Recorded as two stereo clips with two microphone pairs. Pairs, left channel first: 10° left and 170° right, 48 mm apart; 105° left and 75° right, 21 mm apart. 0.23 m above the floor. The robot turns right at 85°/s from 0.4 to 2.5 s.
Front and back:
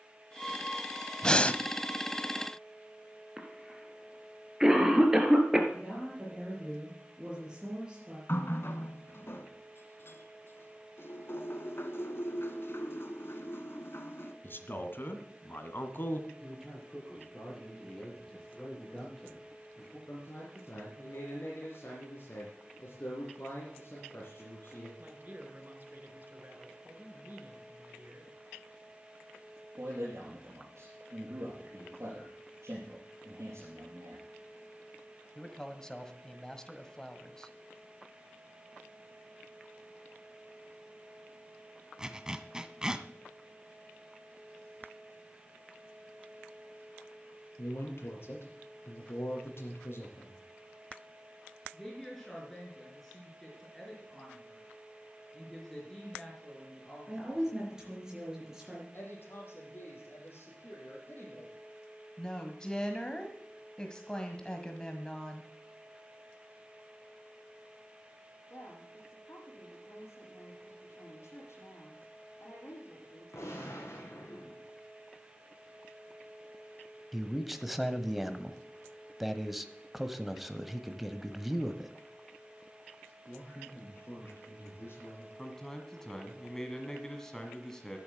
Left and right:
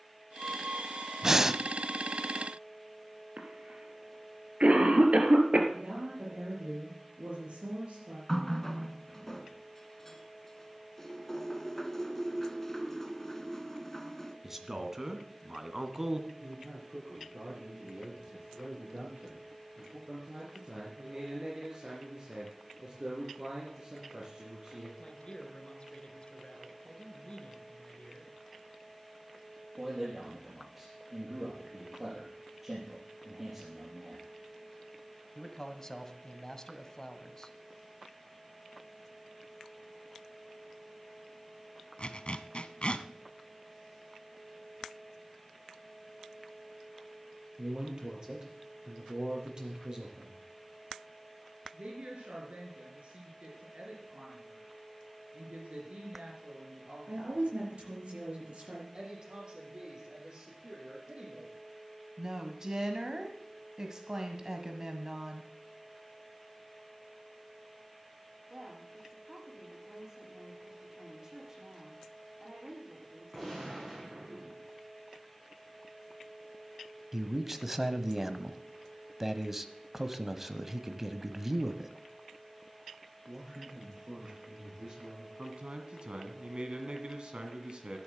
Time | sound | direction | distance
1.2 | breathing | 50° right | 0.7 m
3.4 | a cough | 85° right | 3.5 m
5.7 | a woman speaking | 95° right | 5.5 m
8.3 | a running tap | 30° left | 1.5 m
14.4 | a man speaking | 5° right | 2 m
16.4 | a man speaking | 75° right | 8.5 m
20.1 | a man speaking | 20° right | 4 m
25.0 | a man speaking | 150° left | 3.5 m
29.8 | a man speaking | 150° right | 4.5 m
35.4 | a man speaking | 70° left | 1.5 m
42.0 | a zipper | 120° left | 0.8 m
47.6 | a man speaking | 20° right | 5.5 m
51.7 | a woman speaking | 70° right | 4 m
57.1 | a woman speaking | 90° right | 5 m
58.9 | a woman speaking | 25° right | 7 m
62.2 | a woman speaking | 45° right | 1.5 m
68.5 | a woman speaking | 15° right | 8 m
73.3 | a gunshot | 5° left | 4 m
77.1 | a man speaking | 85° right | 1.0 m
83.3 | a man speaking | 20° right | 6.5 m
85.4 | a man speaking | 65° right | 1.7 m